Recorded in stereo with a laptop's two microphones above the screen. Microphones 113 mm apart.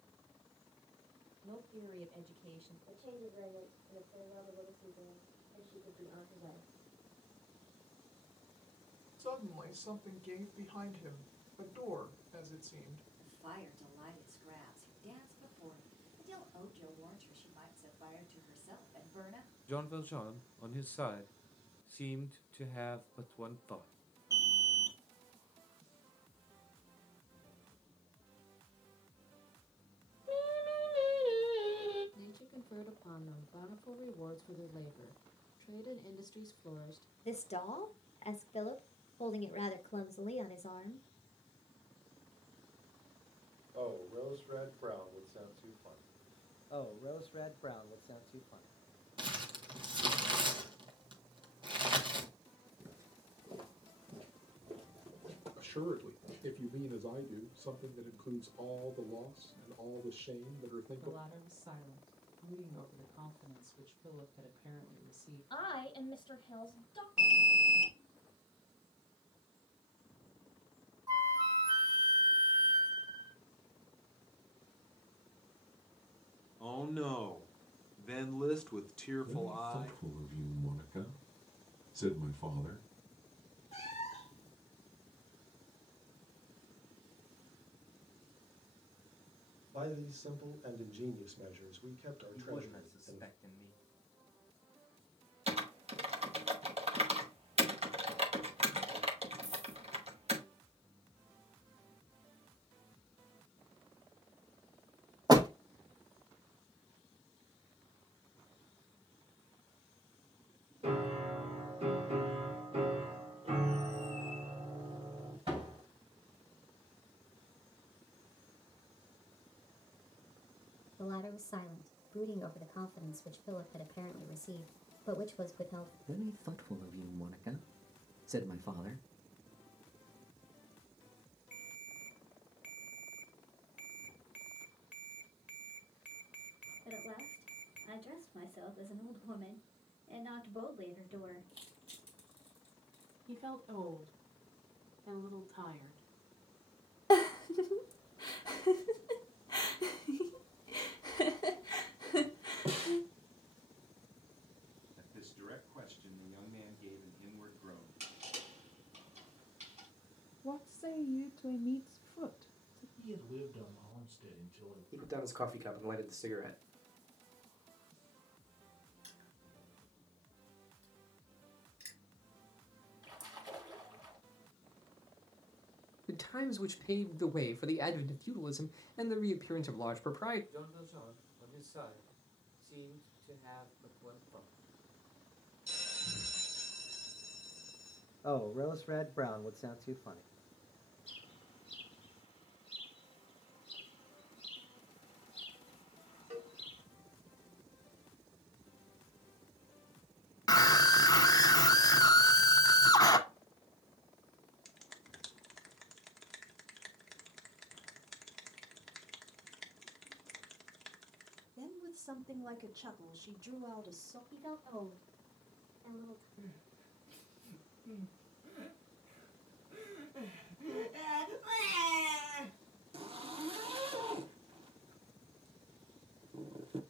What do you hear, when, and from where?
1.4 s a woman speaking: 55° right (ahead or behind), 3.5 m
2.9 s a woman speaking: 50° right (ahead or behind), 3.5 m
9.2 s a woman speaking: 70° right (ahead or behind), 3.5 m
13.2 s a woman speaking: 70° right (ahead or behind), 2 m
19.7 s a man speaking: 15° left (ahead or behind), 0.5 m
24.3 s an alarm: 30° right (ahead or behind), 1.1 m
30.3 s singing: 60° right (ahead or behind), 1.9 m
32.1 s a woman speaking: 35° left (ahead or behind), 0.8 m
37.2 s a woman speaking: 70° left (ahead or behind), 0.7 m
43.7 s a man speaking: 65° right (ahead or behind), 1.8 m
46.7 s a man speaking: 55° left (ahead or behind), 0.5 m
49.2 s crumpling: 45° right (ahead or behind), 1.0 m
52.8 s footsteps: 20° right (ahead or behind), 0.9 m; by 56.5 s 70° right (ahead or behind), 3 m
55.6 s a man speaking: 60° right (ahead or behind), 3 m
61.0 s a woman speaking: 45° right (ahead or behind), 3 m
65.5 s a woman speaking: 40° left (ahead or behind), 1.0 m
67.2 s an alarm: 5° right (ahead or behind), 1.1 m
71.1 s a flute: 35° right (ahead or behind), 1.1 m
76.6 s a man speaking: 5° left (ahead or behind), 1.0 m
79.2 s a man speaking: 45° right (ahead or behind), 3 m
83.7 s a cat meowing: 70° left (ahead or behind), 1.2 m
89.7 s a man speaking: 75° right (ahead or behind), 1.5 m
92.3 s a man speaking: 25° left (ahead or behind), 1.2 m
95.5 s typing on a keyboard: 65° right (ahead or behind), 0.7 m
99.4 s a dropped coin: 70° right (ahead or behind), 2.5 m
105.3 s a door slam: 35° right (ahead or behind), 0.7 m
110.8 s a piano: 65° right (ahead or behind), 1.9 m
115.5 s a door slam: 55° right (ahead or behind), 4 m
121.0 s a woman speaking: 30° left (ahead or behind), 1.0 m
126.1 s a man speaking: 30° right (ahead or behind), 0.8 m
131.5 s a ringtone: 10° right (ahead or behind), 1.2 m
136.8 s a woman speaking: 65° right (ahead or behind), 3 m
141.5 s crushing: 50° right (ahead or behind), 2.5 m
143.3 s a woman speaking: 60° right (ahead or behind), 1.6 m
147.1 s a giggle: 35° left (ahead or behind), 1.1 m
152.7 s a snare drum: 55° right (ahead or behind), 3 m
155.0 s a man speaking: 60° right (ahead or behind), 1.6 m
158.0 s crushing: 75° right (ahead or behind), 3.5 m
160.4 s a woman speaking: 30° left (ahead or behind), 0.6 m
163.0 s a man speaking: 65° right (ahead or behind), 3.5 m
164.9 s a man speaking: 30° right (ahead or behind), 1.2 m
169.0 s crushing: 70° right (ahead or behind), 4 m
173.0 s a splash: 35° right (ahead or behind), 1.6 m
176.1 s a man speaking: 30° left (ahead or behind), 0.6 m
180.5 s a man speaking: 35° right (ahead or behind), 1.1 m
185.7 s a bell: 65° right (ahead or behind), 3.5 m
188.2 s a man speaking: 30° left (ahead or behind), 0.5 m
191.1 s a bird: 55° left (ahead or behind), 0.9 m
196.3 s a cowbell: 65° right (ahead or behind), 3.5 m
200.5 s a scream: 30° left (ahead or behind), 0.6 m
204.7 s a finger snap: centre (ahead or behind), 0.8 m
211.6 s a woman speaking: 30° right (ahead or behind), 1.2 m
214.3 s a woman speaking: 60° right (ahead or behind), 3 m
216.4 s crying: 60° right (ahead or behind), 4 m
222.9 s a zipper: 55° right (ahead or behind), 0.8 m